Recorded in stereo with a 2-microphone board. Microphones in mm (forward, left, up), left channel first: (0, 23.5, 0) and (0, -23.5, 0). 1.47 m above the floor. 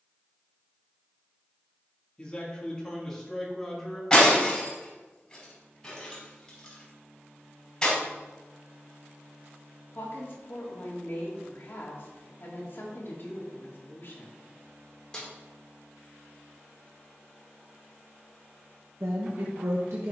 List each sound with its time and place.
2.2 s a man speaking: 20° left (ahead or behind), 3 m; by 4.0 s 5° left (ahead or behind), 3 m
4.1 s breaking glass: 15° left (ahead or behind), 4.5 m
9.9 s a woman speaking: 50° left (ahead or behind), 3.5 m
15.1 s a snare drum: 15° left (ahead or behind), 4 m
19.0 s a woman speaking: 80° right, 1.3 m